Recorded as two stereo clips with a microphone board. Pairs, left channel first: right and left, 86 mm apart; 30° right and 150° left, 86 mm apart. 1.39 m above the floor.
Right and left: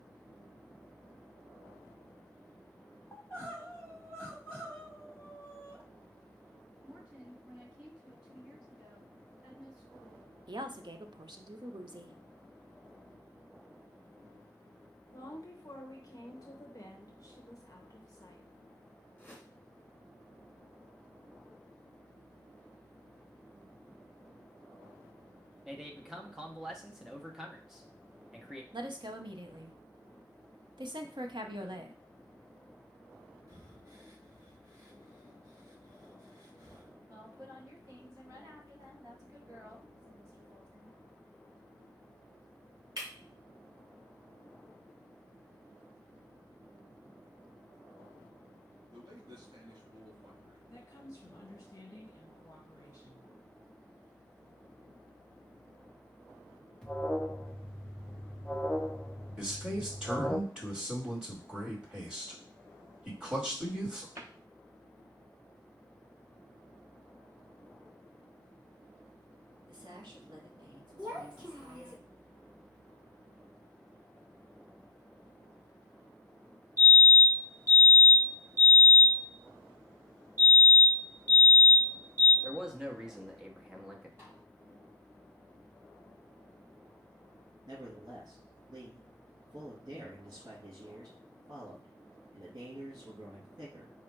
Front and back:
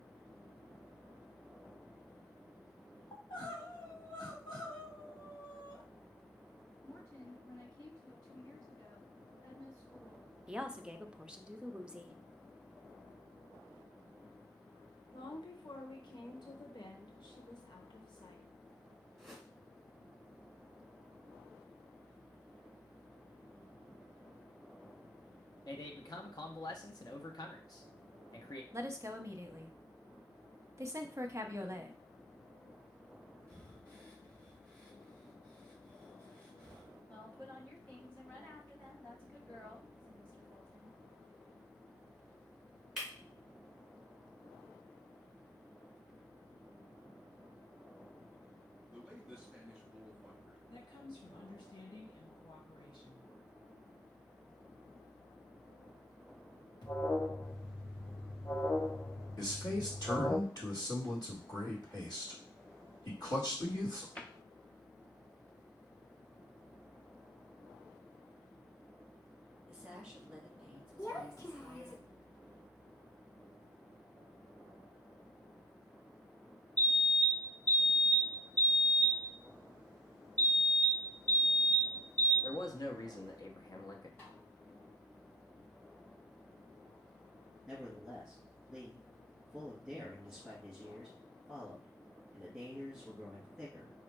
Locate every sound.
3.1 s crying: 20° right, 1.6 m
6.8 s a woman speaking: 15° left, 2.5 m
10.5 s a woman speaking: 70° left, 0.5 m
15.1 s a woman speaking: 50° right, 0.8 m
19.2 s a whoosh: 115° right, 1.2 m
25.6 s a man speaking: 5° left, 0.8 m
28.7 s a woman speaking: 100° left, 0.7 m
33.5 s breathing: 45° left, 1.3 m
37.1 s a woman speaking: 45° left, 1.6 m
43.0 s breaking glass: 60° left, 2.5 m
48.9 s a man speaking: 65° left, 2 m
50.7 s a woman speaking: 50° right, 1.5 m
56.8 s an alarm: 10° right, 1.1 m
59.4 s a man speaking: 10° left, 2 m
64.2 s a cupboard door: 45° left, 0.5 m
69.7 s a woman speaking: 65° left, 2 m
71.0 s a child speaking: 20° left, 1.9 m
76.8 s a fire alarm: 35° left, 1.8 m
82.4 s a man speaking: 5° left, 0.8 m
84.2 s a snare drum: 35° left, 3 m
87.7 s a man speaking: 65° left, 2.5 m